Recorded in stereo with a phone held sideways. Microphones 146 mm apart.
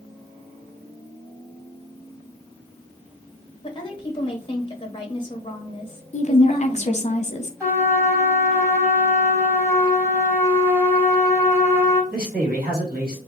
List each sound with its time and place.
3.6 s a woman speaking: 30° left (ahead or behind), 1.2 m
6.1 s a woman speaking: 50° left (ahead or behind), 0.7 m
7.6 s a trumpet: 15° right (ahead or behind), 1.7 m
12.1 s a man speaking: 70° right (ahead or behind), 2.5 m